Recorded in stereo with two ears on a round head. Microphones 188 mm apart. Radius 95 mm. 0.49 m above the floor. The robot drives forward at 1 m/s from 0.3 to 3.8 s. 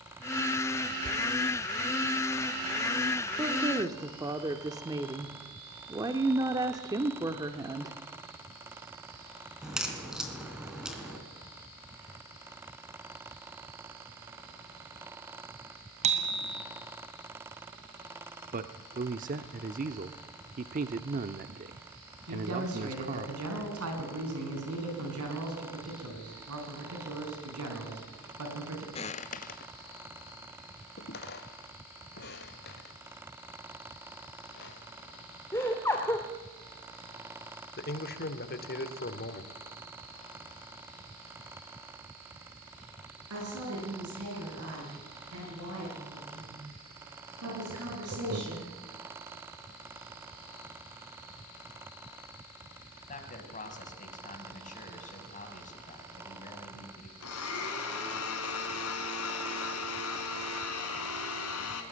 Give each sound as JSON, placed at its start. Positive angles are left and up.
{"t": 1.1, "sound": "a door slam", "side_deg": -40, "distance_m": 1.0}
{"t": 3.4, "sound": "a woman speaking", "side_deg": -15, "distance_m": 1.4}
{"t": 9.6, "sound": "a crack", "side_deg": -5, "distance_m": 3.0}
{"t": 16.0, "sound": "a bicycle bell", "side_deg": -30, "distance_m": 3.0}
{"t": 18.5, "sound": "a man speaking", "side_deg": -40, "distance_m": 0.8}
{"t": 22.3, "sound": "a man speaking", "side_deg": -80, "distance_m": 6.5}
{"t": 28.9, "sound": "footsteps", "side_deg": 25, "distance_m": 0.5}
{"t": 35.5, "sound": "laughter", "side_deg": 10, "distance_m": 1.8}
{"t": 37.8, "sound": "a man speaking", "side_deg": 45, "distance_m": 1.7}
{"t": 43.3, "sound": "a woman speaking", "side_deg": -80, "distance_m": 9.5}
{"t": 47.7, "sound": "laughter", "side_deg": -60, "distance_m": 2.5}
{"t": 53.1, "sound": "a man speaking", "side_deg": 35, "distance_m": 4.5}
{"t": 57.2, "sound": "a blender", "side_deg": 80, "distance_m": 3.5}